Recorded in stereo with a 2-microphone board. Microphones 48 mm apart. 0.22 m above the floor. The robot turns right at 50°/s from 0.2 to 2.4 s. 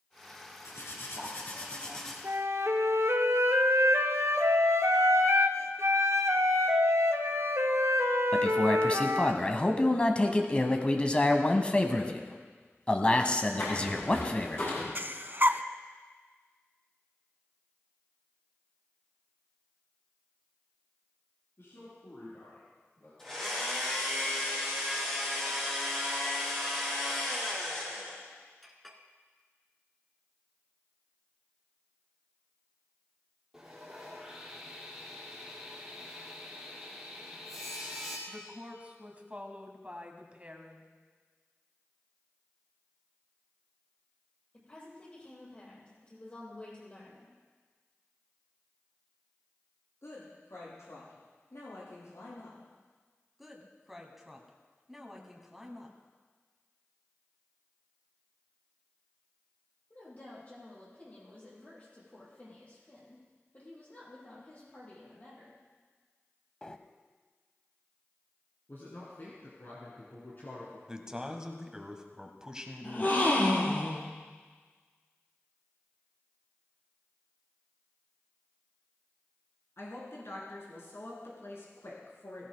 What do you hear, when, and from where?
0.7 s cutlery clinking: 100° left, 2 m; by 2.1 s 175° left, 2 m
2.2 s a flute: 80° right, 1.3 m; by 9.3 s 75° right (ahead or behind), 1.3 m
8.3 s a man speaking: 20° left (ahead or behind), 1.2 m
13.6 s footsteps: 55° left (ahead or behind), 7.5 m; by 14.8 s 40° left (ahead or behind), 6.5 m
14.9 s breathing: 45° right (ahead or behind), 0.5 m
21.6 s a man speaking: 60° left (ahead or behind), 6 m
23.2 s a blender: 10° left (ahead or behind), 5 m
28.6 s a clink: centre (ahead or behind), 1.5 m
33.5 s sawing: 10° right (ahead or behind), 5.5 m
38.3 s a woman speaking: 30° right (ahead or behind), 1.5 m
44.5 s a woman speaking: 30° left (ahead or behind), 6.5 m
50.0 s a woman speaking: 75° left (ahead or behind), 7.5 m
53.4 s a woman speaking: 5° right (ahead or behind), 1.8 m
59.9 s a woman speaking: 30° left (ahead or behind), 7 m
66.6 s breathing: 15° left (ahead or behind), 0.7 m
68.7 s a man speaking: 45° left (ahead or behind), 2.5 m
70.9 s a man speaking: 15° right (ahead or behind), 1.3 m
72.8 s a gasp: 40° left (ahead or behind), 2.5 m
79.8 s a woman speaking: 60° left (ahead or behind), 3 m